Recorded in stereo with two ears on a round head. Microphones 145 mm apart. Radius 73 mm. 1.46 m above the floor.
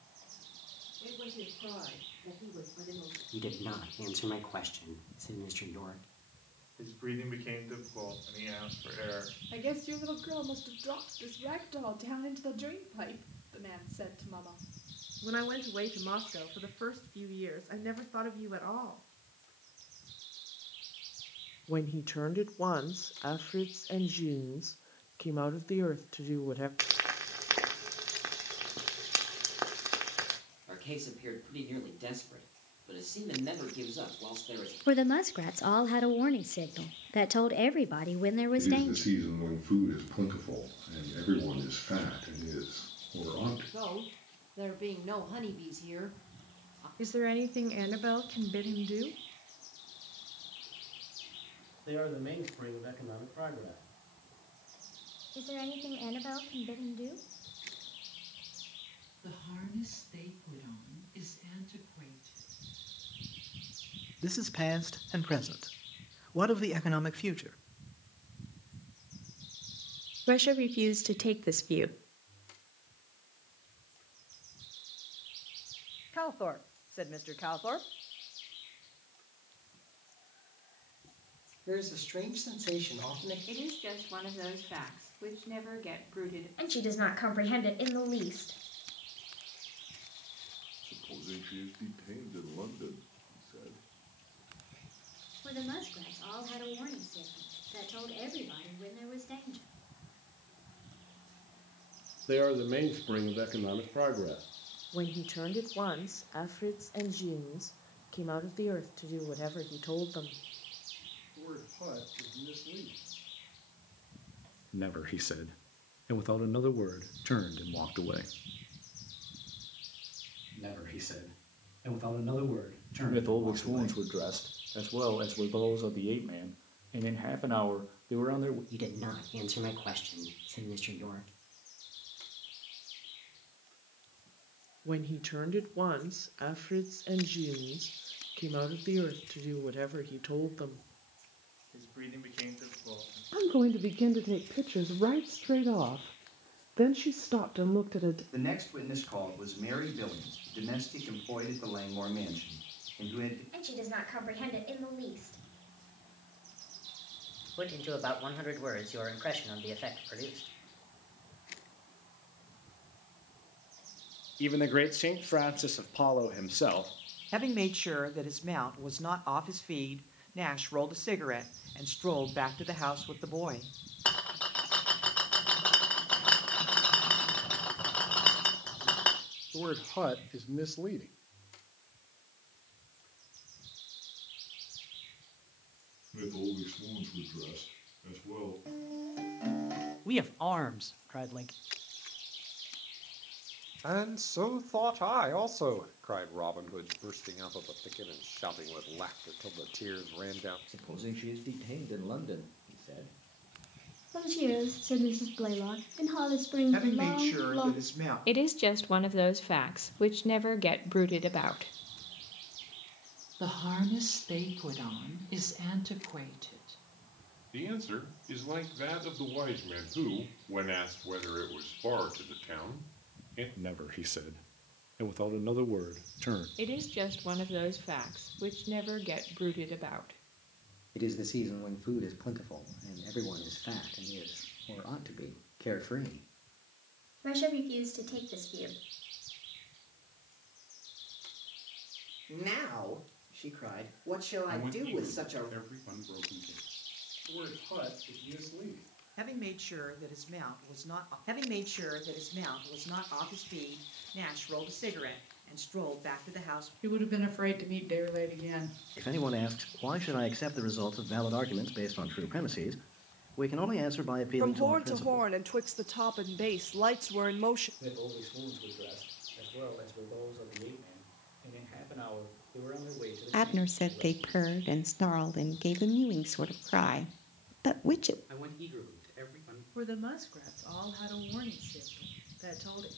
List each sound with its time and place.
1.0 s a woman speaking: 85° right, 4.5 m; by 3.2 s 75° right (ahead or behind), 5 m
3.3 s a woman speaking: 20° left (ahead or behind), 1.6 m
6.8 s a man speaking: 10° right (ahead or behind), 4 m
9.5 s a woman speaking: 35° right (ahead or behind), 3 m
15.2 s a woman speaking: 75° right (ahead or behind), 1.2 m
21.7 s a woman speaking: 15° left (ahead or behind), 0.7 m
26.8 s frying: 20° right (ahead or behind), 1.1 m
30.7 s a man speaking: 45° right (ahead or behind), 4 m
34.9 s a woman speaking: 50° left (ahead or behind), 0.6 m
38.6 s a man speaking: 50° right (ahead or behind), 3 m
43.7 s a woman speaking: 40° right (ahead or behind), 1.8 m
47.0 s a woman speaking: 70° right (ahead or behind), 1.0 m
51.9 s a man speaking: 85° right, 4.5 m
55.4 s a woman speaking: 10° left (ahead or behind), 1.8 m
59.2 s a woman speaking: 65° right (ahead or behind), 6.5 m
64.2 s a man speaking: centre (ahead or behind), 0.7 m
70.3 s a woman speaking: 55° right (ahead or behind), 0.6 m
76.1 s a woman speaking: 10° left (ahead or behind), 0.8 m
81.7 s a man speaking: 55° right (ahead or behind), 3.5 m
83.5 s a woman speaking: 15° right (ahead or behind), 3 m
86.6 s a woman speaking: 70° left (ahead or behind), 1.7 m
90.8 s a man speaking: 20° right (ahead or behind), 2.5 m
95.4 s a woman speaking: centre (ahead or behind), 4 m
102.3 s a man speaking: 55° right (ahead or behind), 1.5 m
104.9 s a woman speaking: 20° left (ahead or behind), 1.0 m
111.4 s a man speaking: 60° right (ahead or behind), 3 m
114.7 s a man speaking: 80° left, 0.6 m
120.5 s a man speaking: 50° right (ahead or behind), 6.5 m
123.1 s a man speaking: 25° right (ahead or behind), 1.5 m
128.7 s a woman speaking: 45° right (ahead or behind), 2 m
134.8 s a woman speaking: 60° right (ahead or behind), 1.0 m
141.7 s a man speaking: 85° right, 2.5 m
143.3 s a woman speaking: 35° right (ahead or behind), 0.6 m
148.3 s a man speaking: 20° right (ahead or behind), 4 m
153.5 s a woman speaking: 60° right (ahead or behind), 6 m
157.6 s a man speaking: 5° right (ahead or behind), 2.5 m
164.4 s a man speaking: 50° left (ahead or behind), 1.0 m
167.3 s a man speaking: 5° right (ahead or behind), 0.9 m
174.1 s a rattle: 10° left (ahead or behind), 1.1 m
179.5 s a man speaking: centre (ahead or behind), 0.9 m
186.1 s a man speaking: 65° right (ahead or behind), 6.5 m
188.7 s a guitar: 15° right (ahead or behind), 2.5 m
190.1 s a man speaking: centre (ahead or behind), 0.8 m
193.8 s a man speaking: 20° right (ahead or behind), 0.9 m
200.7 s a man speaking: 35° right (ahead or behind), 1.6 m
204.1 s a woman speaking: 10° right (ahead or behind), 2 m
206.7 s a man speaking: 75° right (ahead or behind), 1.9 m
208.3 s a woman speaking: 35° left (ahead or behind), 0.7 m
213.4 s a woman speaking: 25° right (ahead or behind), 1.9 m
217.5 s a man speaking: 45° right (ahead or behind), 2.5 m
223.6 s a man speaking: 45° right (ahead or behind), 0.8 m
226.6 s a woman speaking: 35° right (ahead or behind), 1.0 m
230.9 s a man speaking: 25° left (ahead or behind), 1.3 m
237.2 s a woman speaking: 70° right (ahead or behind), 4 m
242.3 s a man speaking: 45° right (ahead or behind), 3.5 m
244.5 s a man speaking: 50° right (ahead or behind), 2.5 m
247.3 s a man speaking: 75° right (ahead or behind), 5 m
249.2 s a man speaking: 75° right (ahead or behind), 1.7 m
251.3 s a man speaking: 60° right (ahead or behind), 1.9 m
256.8 s a woman speaking: 65° right (ahead or behind), 2.5 m
259.0 s a man speaking: 5° left (ahead or behind), 0.9 m
264.4 s a woman speaking: 45° right (ahead or behind), 0.7 m
267.8 s a man speaking: 65° right (ahead or behind), 4.5 m
273.3 s a woman speaking: 40° left (ahead or behind), 0.6 m
278.3 s a man speaking: 60° right (ahead or behind), 4 m
279.8 s a woman speaking: 80° right, 2 m